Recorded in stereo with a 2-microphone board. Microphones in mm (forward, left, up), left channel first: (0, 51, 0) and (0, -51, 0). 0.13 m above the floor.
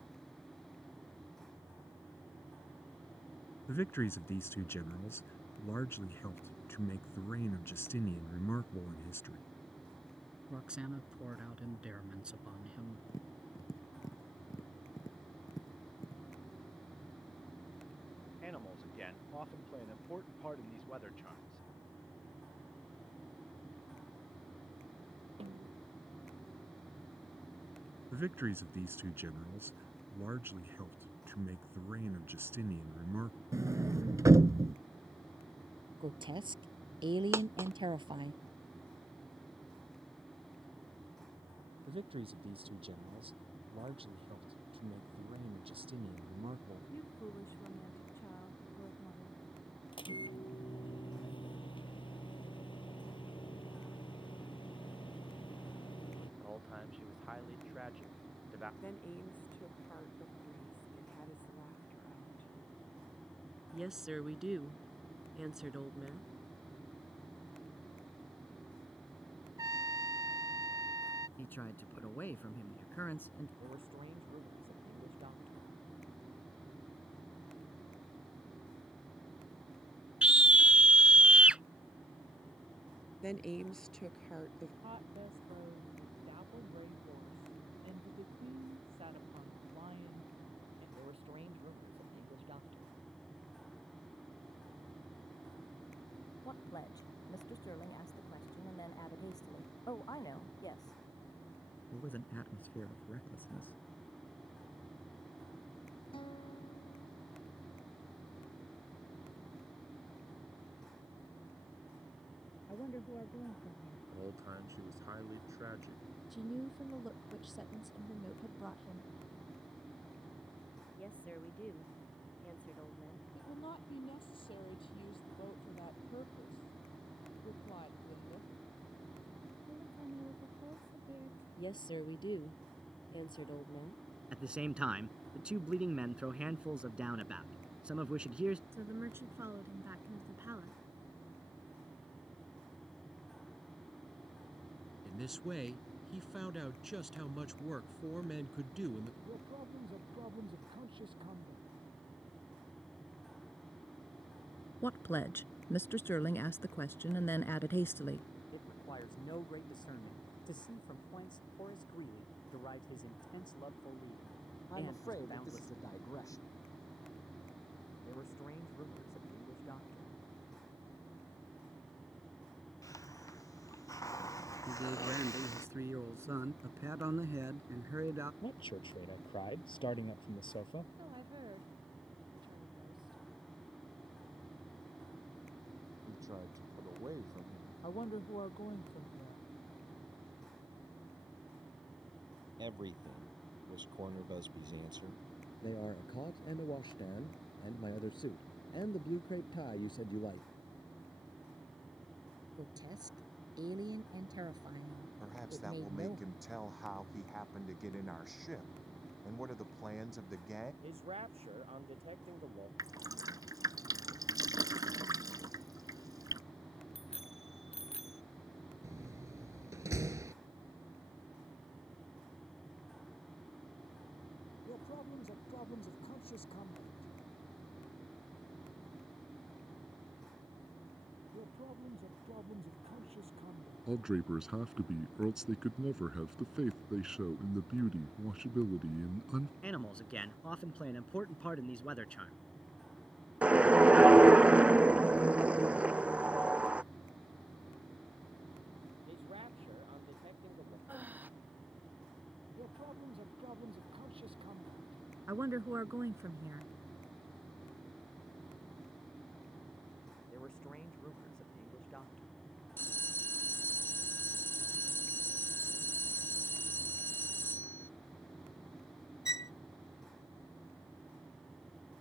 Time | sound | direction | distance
3.7 | a man speaking | 25° left (ahead or behind) | ?
10.5 | a man speaking | 10° right (ahead or behind) | ?
13.1 | tapping | 35° left (ahead or behind) | ?
18.4 | a man speaking | 5° left (ahead or behind) | ?
25.4 | a snare drum | 80° right | ?
28.1 | a man speaking | 25° right (ahead or behind) | ?
33.5 | a sliding door | 35° right (ahead or behind) | ?
36.0 | a woman speaking | 55° right (ahead or behind) | ?
37.3 | a dropped coin | 25° right (ahead or behind) | ?
41.9 | a man speaking | 65° right (ahead or behind) | ?
46.9 | a woman speaking | 25° left (ahead or behind) | ?
49.9 | a microwave | 60° left (ahead or behind) | ?
56.4 | a man speaking | 5° right (ahead or behind) | ?
58.8 | a woman speaking | 15° left (ahead or behind) | ?
63.7 | a woman speaking | 5° right (ahead or behind) | ?
69.6 | a trumpet | 40° right (ahead or behind) | ?
71.4 | a man speaking | 20° left (ahead or behind) | ?
73.6 | a man speaking | 65° right (ahead or behind) | ?
80.2 | a scream | 10° right (ahead or behind) | ?
83.2 | a woman speaking | 5° left (ahead or behind) | ?
84.8 | a woman speaking | 70° right (ahead or behind) | ?
91.0 | a man speaking | 75° right (ahead or behind) | ?
96.5 | a woman speaking | 40° left (ahead or behind) | ?
101.9 | a man speaking | 20° left (ahead or behind) | ?
106.1 | a guitar | 60° left (ahead or behind) | ?
112.7 | a woman speaking | 25° left (ahead or behind) | ?
114.1 | a man speaking | 35° right (ahead or behind) | ?
116.3 | a woman speaking | centre (ahead or behind) | ?
121.0 | a woman speaking | 15° left (ahead or behind) | ?
123.3 | a woman speaking | 60° left (ahead or behind) | ?
129.7 | a woman speaking | 20° right (ahead or behind) | ?
131.6 | a woman speaking | 50° left (ahead or behind) | ?
134.3 | a man speaking | 10° right (ahead or behind) | ?
138.7 | a woman speaking | 25° right (ahead or behind) | ?
145.0 | a man speaking | 5° right (ahead or behind) | ?
149.3 | a man speaking | 55° right (ahead or behind) | ?
154.8 | a woman speaking | 25° left (ahead or behind) | ?
158.5 | a man speaking | 45° left (ahead or behind) | ?
164.7 | a man speaking | 30° left (ahead or behind) | ?
168.1 | a man speaking | 25° left (ahead or behind) | ?
172.8 | a hiss | 30° left (ahead or behind) | ?
174.7 | a man speaking | 30° right (ahead or behind) | ?
178.4 | a man speaking | 55° left (ahead or behind) | ?
181.0 | a woman speaking | 50° right (ahead or behind) | ?
186.1 | a man speaking | 35° right (ahead or behind) | ?
187.8 | a woman speaking | 75° left (ahead or behind) | ?
192.6 | a man speaking | 45° right (ahead or behind) | ?
195.6 | a man speaking | 50° left (ahead or behind) | ?
202.6 | a woman speaking | 45° right (ahead or behind) | ?
205.2 | a man speaking | centre (ahead or behind) | ?
210.8 | a man speaking | 80° right | ?
212.8 | dripping | 40° right (ahead or behind) | ?
216.9 | a bicycle bell | 80° left | ?
218.8 | a door slam | 30° right (ahead or behind) | ?
224.7 | a man speaking | 70° left (ahead or behind) | ?
231.3 | a man speaking | 80° right | ?
233.9 | a man speaking | 5° right (ahead or behind) | ?
239.6 | a man speaking | 10° left (ahead or behind) | ?
243.4 | a whoosh | 15° right (ahead or behind) | ?
249.1 | a man speaking | 70° right (ahead or behind) | ?
250.9 | breathing | 15° right (ahead or behind) | ?
252.6 | a man speaking | 65° right (ahead or behind) | ?
255.3 | a woman speaking | 25° right (ahead or behind) | ?
260.3 | a man speaking | 10° left (ahead or behind) | ?
262.8 | a bell | 20° left (ahead or behind) | ?
269.2 | a violin | 30° left (ahead or behind) | ?